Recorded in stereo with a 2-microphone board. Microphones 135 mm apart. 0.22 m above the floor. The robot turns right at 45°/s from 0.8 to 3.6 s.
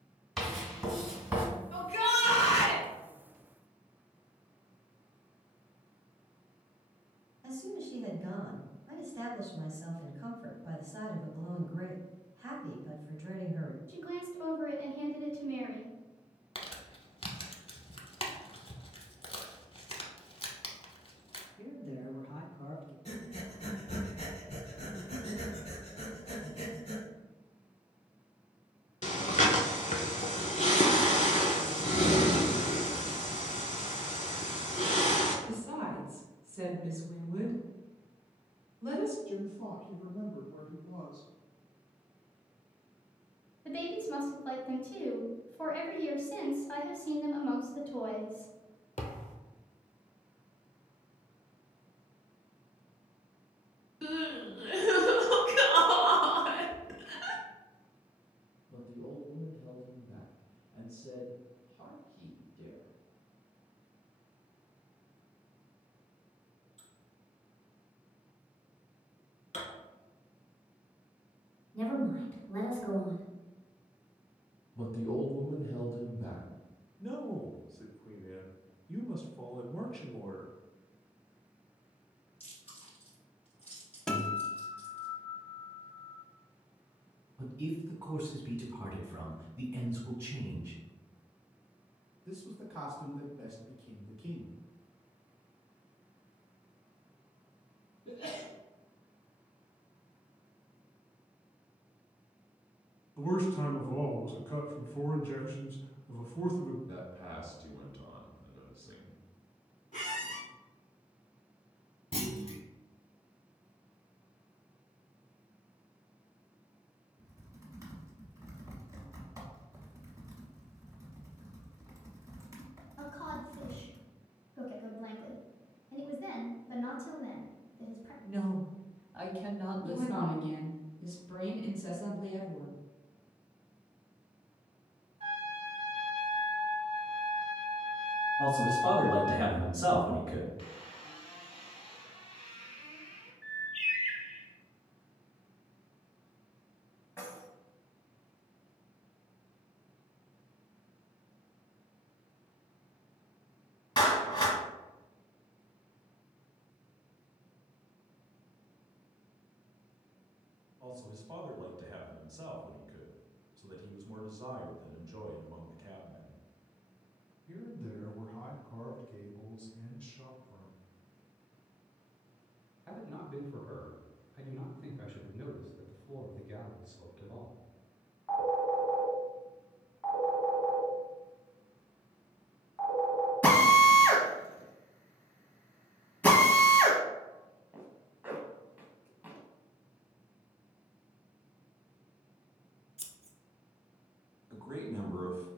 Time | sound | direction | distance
0.4 | writing | centre (ahead or behind) | 1.5 m
1.7 | a shout | 70° left | 1.9 m
7.4 | a woman speaking | 25° right (ahead or behind) | 1.2 m
13.9 | a woman speaking | 20° right (ahead or behind) | 1.4 m
16.6 | crumpling | 50° left (ahead or behind) | 0.7 m
21.6 | a man speaking | 50° left (ahead or behind) | 1.6 m
23.1 | breathing | 60° left (ahead or behind) | 1.2 m
29.0 | breathing | 70° left (ahead or behind) | 0.6 m
35.5 | a woman speaking | 25° right (ahead or behind) | 1.7 m
39.2 | a woman speaking | 25° left (ahead or behind) | 1.9 m
43.6 | a woman speaking | 10° left (ahead or behind) | 1.0 m
49.0 | a thud | 75° left (ahead or behind) | 0.8 m
54.0 | crying | centre (ahead or behind) | 1.3 m
58.7 | a man speaking | 20° left (ahead or behind) | 1.8 m
66.8 | dishes clattering | 65° left (ahead or behind) | 1.6 m
71.7 | a woman speaking | 10° left (ahead or behind) | 2.0 m
74.8 | a man speaking | 25° left (ahead or behind) | 1.2 m
77.0 | a man speaking | centre (ahead or behind) | 1.2 m
82.4 | chewing | 50° left (ahead or behind) | 1.8 m
84.1 | a guitar | 5° left (ahead or behind) | 0.5 m
87.4 | a man speaking | 20° right (ahead or behind) | 1.7 m
92.2 | a man speaking | centre (ahead or behind) | 1.7 m
98.0 | a sneeze | 45° left (ahead or behind) | 1.9 m
103.2 | a man speaking | 15° left (ahead or behind) | 1.1 m
106.9 | a man speaking | 20° right (ahead or behind) | 1.2 m
109.9 | a squeak | 80° left | 1.0 m
112.1 | a clunk | 50° left (ahead or behind) | 0.6 m
117.2 | typing on a keyboard | 25° right (ahead or behind) | 1.1 m
123.0 | a woman speaking | 20° left (ahead or behind) | 1.4 m
128.2 | a woman speaking | 10° right (ahead or behind) | 1.0 m
129.8 | a woman speaking | 35° left (ahead or behind) | 2.0 m
135.2 | a trumpet | 65° right (ahead or behind) | 1.0 m
138.4 | a man speaking | 25° right (ahead or behind) | 1.7 m
140.6 | a squeak | 45° left (ahead or behind) | 0.9 m
143.4 | a bird | 5° left (ahead or behind) | 0.9 m
147.2 | keys jangling | 20° left (ahead or behind) | 1.0 m
154.0 | a clap | 35° left (ahead or behind) | 1.6 m
160.8 | a man speaking | 30° right (ahead or behind) | 1.0 m
167.5 | a man speaking | 10° left (ahead or behind) | 1.4 m
172.9 | a man speaking | 10° right (ahead or behind) | 1.4 m
178.3 | a phone ringing | 20° left (ahead or behind) | 1.5 m
183.4 | a drill | 15° left (ahead or behind) | 1.0 m
187.7 | a zipper | 15° right (ahead or behind) | 0.7 m
193.0 | scissors | 55° right (ahead or behind) | 0.5 m
194.5 | a man speaking | 20° right (ahead or behind) | 1.0 m